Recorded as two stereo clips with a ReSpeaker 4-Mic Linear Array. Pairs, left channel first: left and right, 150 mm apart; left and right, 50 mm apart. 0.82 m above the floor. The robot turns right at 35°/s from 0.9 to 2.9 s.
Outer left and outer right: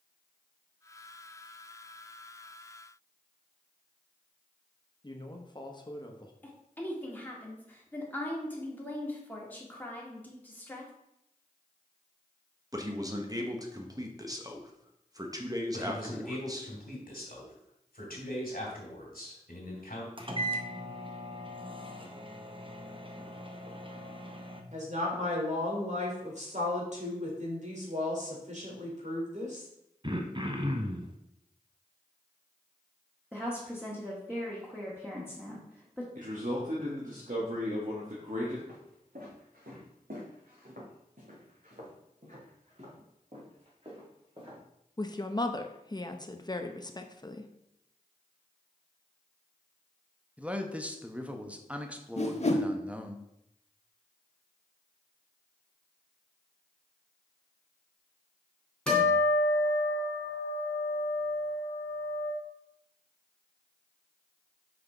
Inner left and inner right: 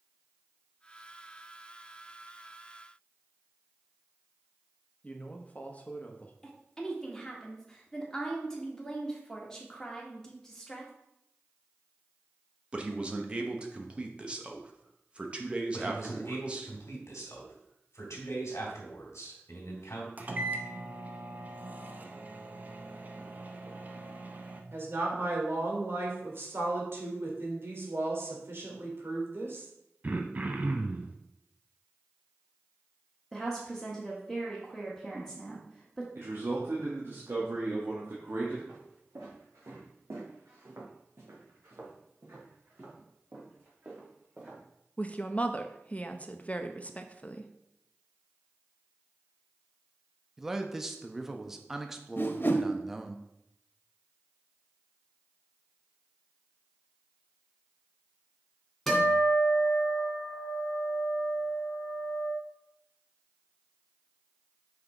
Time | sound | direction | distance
5.0 | a man speaking | 30° left (ahead or behind) | 1.0 m
6.4 | a woman speaking | 10° left (ahead or behind) | 1.7 m
12.7 | a man speaking | 25° right (ahead or behind) | 0.9 m
15.7 | a man speaking | 70° left (ahead or behind) | 2.5 m
20.2 | a microwave | 35° right (ahead or behind) | 0.8 m
24.7 | a woman speaking | 55° right (ahead or behind) | 2 m
30.0 | throat clearing | 35° right (ahead or behind) | 0.7 m
33.3 | a woman speaking | 10° right (ahead or behind) | 1.3 m
36.1 | a man speaking | 60° right (ahead or behind) | 1.4 m
38.7 | footsteps | 70° right (ahead or behind) | 3 m
45.0 | a woman speaking | 30° left (ahead or behind) | 0.6 m
50.4 | a man speaking | 10° right (ahead or behind) | 0.7 m
52.2 | a whoosh | 45° left (ahead or behind) | 0.7 m
58.9 | a guitar | 5° left (ahead or behind) | 3 m